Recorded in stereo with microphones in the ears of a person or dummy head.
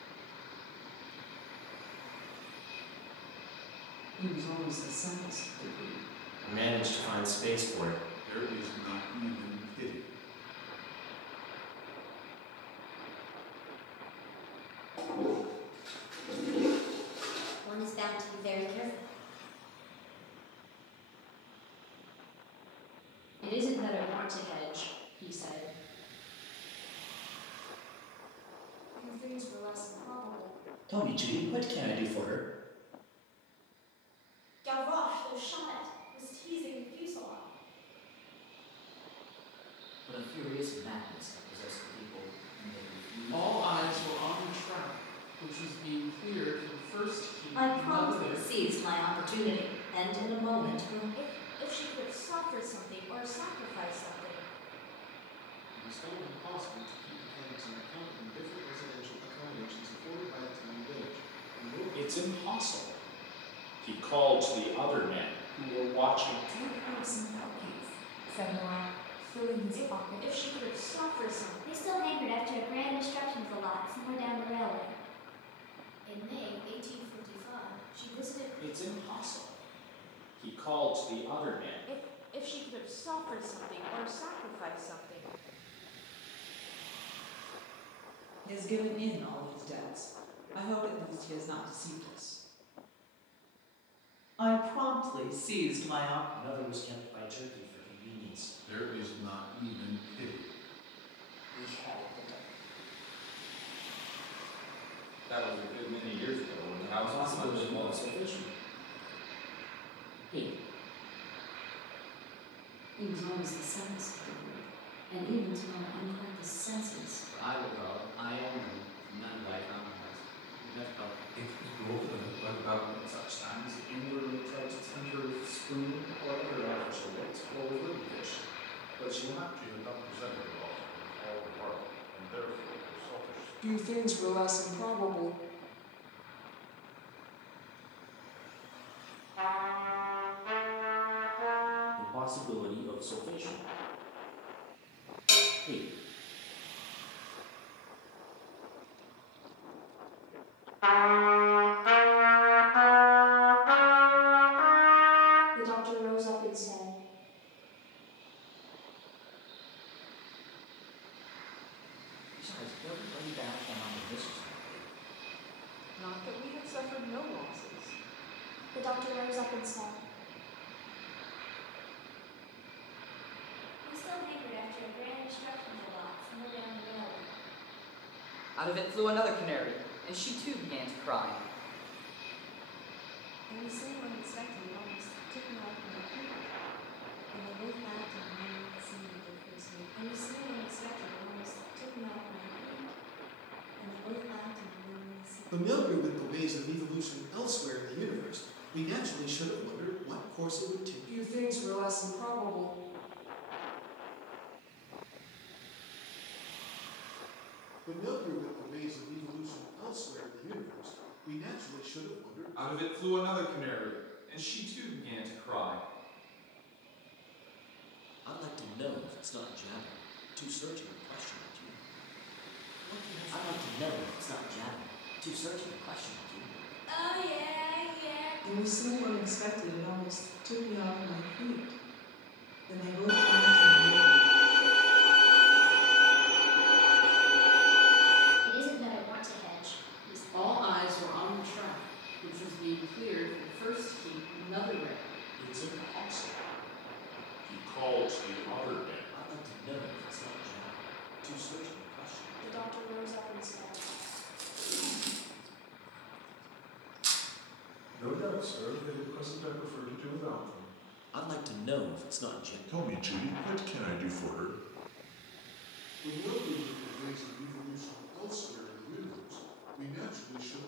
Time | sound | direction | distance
4.2 | a woman speaking | 75° right (ahead or behind) | 1.8 m
6.5 | a man speaking | 75° right (ahead or behind) | 0.9 m
8.3 | a man speaking | 70° right (ahead or behind) | 0.7 m
15.0 | a toilet flushing | 5° left (ahead or behind) | 0.5 m
17.6 | a woman speaking | 55° left (ahead or behind) | 0.8 m
23.4 | a woman speaking | 5° right (ahead or behind) | 0.6 m
29.0 | a woman speaking | 20° right (ahead or behind) | 1.3 m
30.9 | a man speaking | 20° right (ahead or behind) | 0.7 m
34.6 | a woman speaking | 80° right | 1.8 m
40.1 | a man speaking | 10° right (ahead or behind) | 0.7 m
43.3 | a woman speaking | 45° left (ahead or behind) | 0.8 m
47.5 | a woman speaking | 40° left (ahead or behind) | 0.6 m
51.1 | a woman speaking | 60° left (ahead or behind) | 0.8 m
55.8 | a man speaking | 5° left (ahead or behind) | 1.6 m
61.9 | a man speaking | 35° right (ahead or behind) | 0.9 m
66.5 | a woman speaking | 15° left (ahead or behind) | 0.7 m
69.8 | a woman speaking | 30° right (ahead or behind) | 1.2 m
71.7 | a woman speaking | 55° left (ahead or behind) | 1.1 m
76.0 | a woman speaking | 65° right (ahead or behind) | 1.3 m
78.6 | a man speaking | 10° right (ahead or behind) | 1.1 m
81.9 | a woman speaking | 5° left (ahead or behind) | 0.5 m
88.5 | a woman speaking | 40° right (ahead or behind) | 0.6 m
94.4 | a woman speaking | 45° right (ahead or behind) | 1.1 m
96.3 | a man speaking | 75° right (ahead or behind) | 1.0 m
98.7 | a man speaking | 75° right (ahead or behind) | 1.6 m
101.5 | a man speaking | 35° left (ahead or behind) | 0.8 m
105.3 | a man speaking | 30° right (ahead or behind) | 1.5 m
107.0 | a man speaking | 30° left (ahead or behind) | 0.9 m
113.0 | a woman speaking | 65° right (ahead or behind) | 1.5 m
117.3 | a man speaking | 85° right | 1.0 m
121.3 | a man speaking | 45° right (ahead or behind) | 1.0 m
122.9 | a man speaking | 35° right (ahead or behind) | 1.2 m
129.6 | a man speaking | 15° right (ahead or behind) | 0.9 m
133.6 | a woman speaking | 30° left (ahead or behind) | 0.6 m
139.4 | a trumpet | 25° right (ahead or behind) | 1.0 m
142.0 | a man speaking | 5° left (ahead or behind) | 0.6 m
145.3 | a bell | 50° left (ahead or behind) | 1.1 m
150.8 | a trumpet | 70° left (ahead or behind) | 0.7 m
155.6 | a woman speaking | 65° right (ahead or behind) | 0.8 m
162.4 | a man speaking | centre (ahead or behind) | 0.5 m
166.0 | a woman speaking | 5° right (ahead or behind) | 0.5 m
168.8 | a woman speaking | 25° right (ahead or behind) | 0.6 m
173.8 | a woman speaking | 40° right (ahead or behind) | 1.4 m
178.6 | a man speaking | 5° right (ahead or behind) | 0.5 m
183.5 | a woman speaking | 10° left (ahead or behind) | 0.6 m
189.9 | a woman speaking | 20° right (ahead or behind) | 1.5 m
195.5 | a man speaking | 65° right (ahead or behind) | 0.7 m
201.1 | a woman speaking | 70° right (ahead or behind) | 1.3 m
207.9 | a man speaking | 10° left (ahead or behind) | 0.7 m
212.6 | a man speaking | 70° right (ahead or behind) | 1.5 m
218.2 | a man speaking | 75° left (ahead or behind) | 0.6 m
223.3 | a man speaking | centre (ahead or behind) | 0.8 m
226.9 | singing | 65° left (ahead or behind) | 0.7 m
228.4 | a woman speaking | 55° left (ahead or behind) | 1.3 m
233.1 | a violin | 5° left (ahead or behind) | 0.6 m
238.4 | a woman speaking | 75° right (ahead or behind) | 1.0 m
240.3 | a woman speaking | 60° right (ahead or behind) | 0.8 m
245.4 | a man speaking | 35° left (ahead or behind) | 1.1 m
249.1 | a man speaking | 50° left (ahead or behind) | 1.4 m
252.4 | a woman speaking | 35° left (ahead or behind) | 0.9 m
253.7 | tape being pulled | 75° right (ahead or behind) | 0.5 m
257.9 | a man speaking | 75° right (ahead or behind) | 1.8 m
261.1 | a man speaking | 70° left (ahead or behind) | 0.6 m
262.7 | a man speaking | 65° right (ahead or behind) | 0.5 m
266.0 | a man speaking | 65° right (ahead or behind) | 1.4 m